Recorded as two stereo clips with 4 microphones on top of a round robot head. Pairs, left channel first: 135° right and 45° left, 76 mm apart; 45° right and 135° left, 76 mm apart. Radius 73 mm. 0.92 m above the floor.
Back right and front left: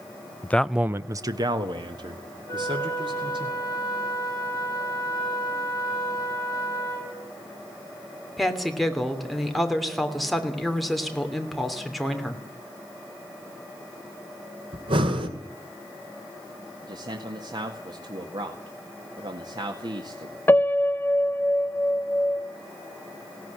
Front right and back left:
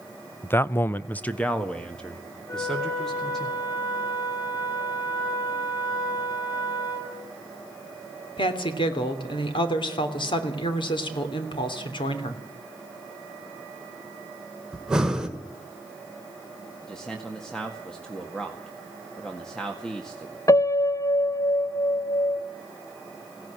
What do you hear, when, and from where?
0.4 s a man speaking: 90° right, 0.7 m; by 3.5 s 40° left, 4 m
2.5 s a flute: 90° right, 6.5 m
8.4 s a woman speaking: 45° right, 3 m
14.7 s breathing: 55° left, 1.9 m
16.8 s a man speaking: 35° left, 2 m
20.5 s a piano: 80° right, 1.0 m